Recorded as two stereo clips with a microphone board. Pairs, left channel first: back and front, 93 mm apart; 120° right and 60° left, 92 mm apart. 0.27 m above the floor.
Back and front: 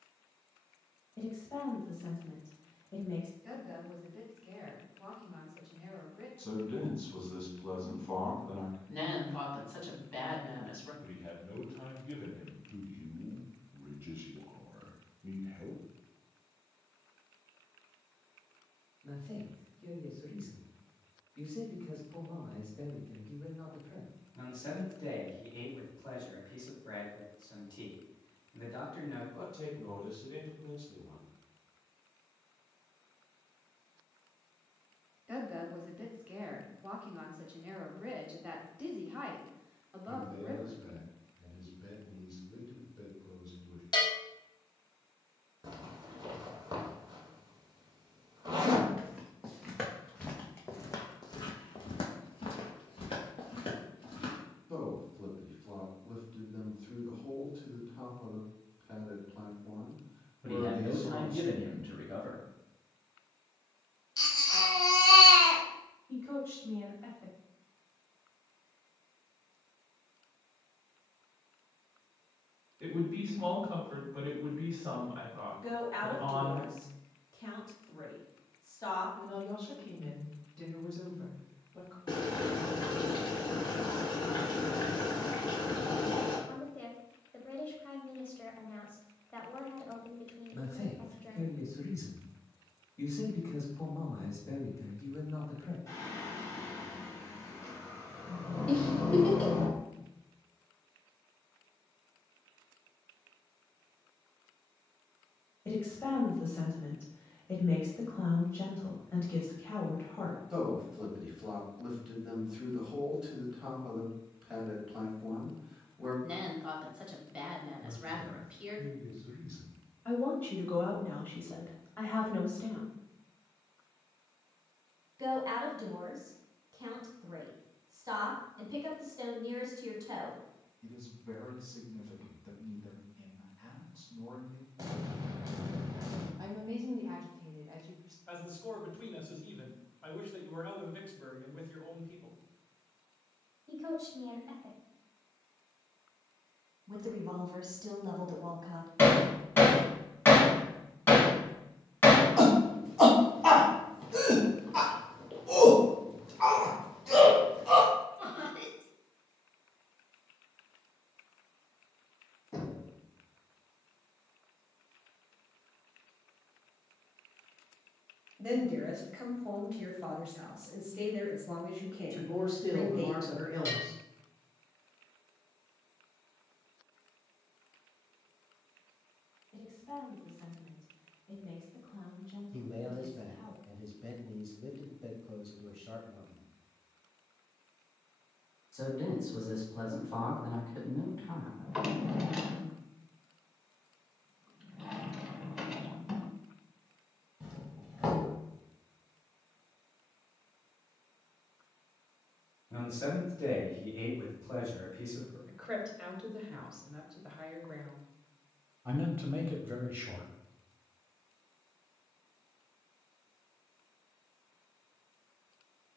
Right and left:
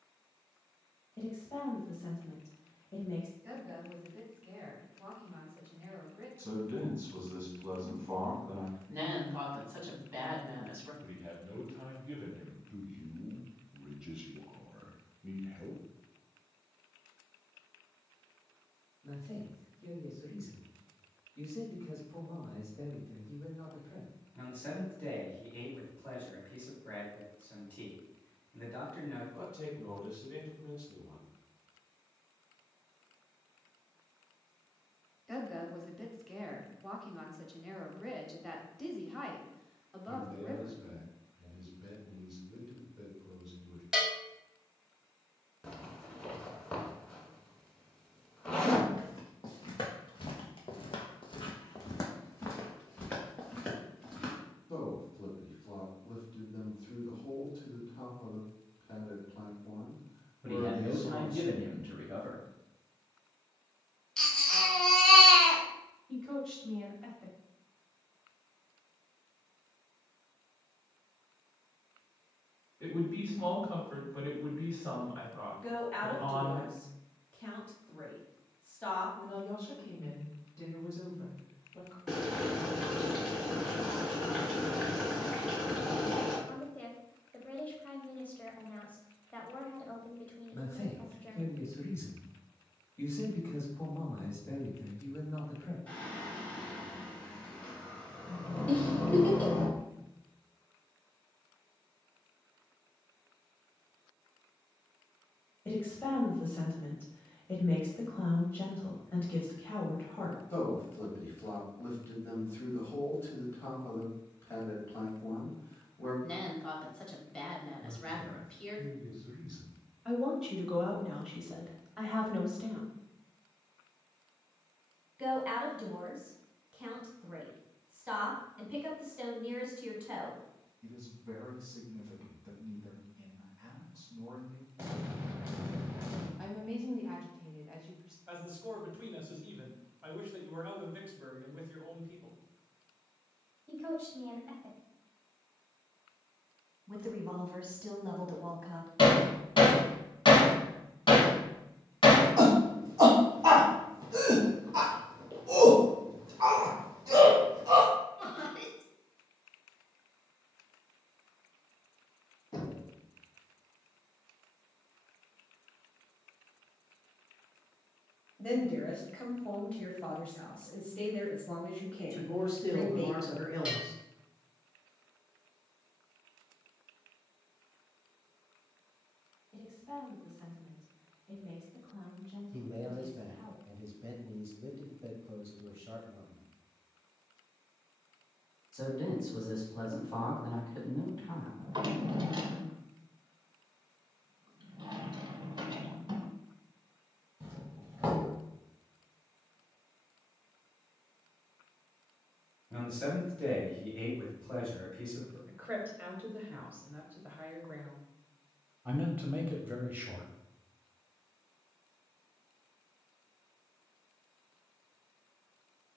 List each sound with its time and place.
1.2 s a woman speaking: 140° right, 1.1 m
3.4 s a woman speaking: 75° left, 1.5 m
6.4 s a man speaking: 115° left, 2 m
8.9 s a woman speaking: 125° left, 2 m
11.0 s a man speaking: 110° left, 1.4 m
12.7 s a man speaking: 10° right, 0.9 m
19.0 s a man speaking: 115° right, 1.6 m
24.4 s a man speaking: 175° left, 2 m
29.3 s a man speaking: 135° left, 2 m
35.3 s a woman speaking: 30° right, 0.9 m
40.1 s a man speaking: 145° left, 2.5 m
43.9 s a bell: 145° left, 1.4 m
45.6 s a zipper: 40° right, 1.2 m
49.0 s footsteps: 80° right, 1.4 m; by 54.4 s 155° left, 1.8 m
54.7 s a man speaking: 100° right, 2 m
60.4 s a man speaking: 115° left, 1.5 m
64.2 s a baby crying: 160° left, 0.9 m
66.1 s a woman speaking: 160° left, 1.4 m
72.8 s a woman speaking: 65° right, 1.6 m
75.6 s a woman speaking: 175° left, 1.8 m
79.2 s a woman speaking: 105° right, 1.3 m
82.1 s boiling: 155° left, 2 m
86.5 s a woman speaking: 155° right, 0.9 m
90.5 s a man speaking: 155° right, 1.4 m
95.9 s singing: straight behind, 1.3 m
98.7 s a giggle: 135° right, 1.1 m
105.7 s a woman speaking: 150° right, 1.1 m
110.5 s a man speaking: 75° right, 1.8 m
116.2 s a woman speaking: 55° right, 1.1 m
117.8 s a man speaking: 85° left, 1.2 m
120.0 s a woman speaking: 135° left, 1.0 m
125.2 s a woman speaking: 10° right, 1.4 m
130.8 s a man speaking: 120° left, 2 m
134.8 s an explosion: 10° left, 1.0 m
136.4 s a woman speaking: 25° right, 1.3 m
138.3 s a man speaking: 115° left, 1.2 m
143.7 s a woman speaking: straight ahead, 1.2 m
146.9 s a woman speaking: 15° right, 1.3 m
149.0 s hammering: 115° right, 1.2 m
152.4 s a shout: 100° left, 1.4 m
158.2 s laughter: 40° right, 0.9 m
162.5 s knocking: 135° right, 1.9 m
168.4 s a woman speaking: 65° right, 1.3 m
172.1 s a man speaking: 155° right, 2.0 m
173.7 s a bell: 135° left, 1.6 m
179.5 s a woman speaking: 150° left, 2 m
182.5 s a man speaking: 90° left, 1.1 m
188.7 s a man speaking: 140° right, 1.8 m
191.6 s a drawer: 85° left, 0.7 m
197.4 s a doorbell: 65° left, 1.4 m
202.7 s a man speaking: 160° left, 1.2 m
205.5 s a woman speaking: 60° left, 0.9 m
208.8 s a man speaking: 25° left, 1.0 m